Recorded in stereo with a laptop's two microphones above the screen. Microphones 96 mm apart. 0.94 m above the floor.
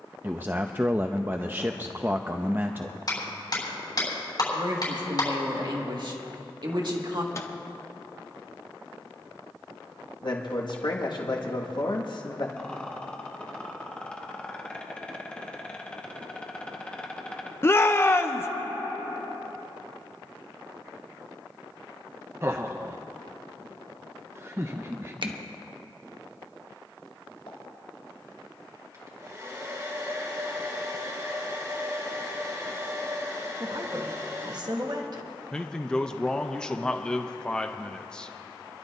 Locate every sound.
0.2 s a man speaking: 20° right (ahead or behind), 0.6 m
3.1 s a clap: 45° left (ahead or behind), 6 m
4.5 s a man speaking: 55° right (ahead or behind), 1.8 m
7.3 s a microwave: 35° left (ahead or behind), 1.2 m
10.2 s a man speaking: 55° left (ahead or behind), 1.8 m
12.6 s a rattle: 10° left (ahead or behind), 1.1 m
17.6 s a shout: 25° left (ahead or behind), 0.7 m
22.4 s laughter: 30° right (ahead or behind), 0.6 m
25.2 s a finger snap: 60° right (ahead or behind), 1.0 m
27.5 s a pop: 85° left, 2.5 m
28.9 s a hair dryer: 40° right (ahead or behind), 1.8 m
33.6 s a woman speaking: 50° right (ahead or behind), 1.3 m
35.5 s a man speaking: 10° left (ahead or behind), 0.5 m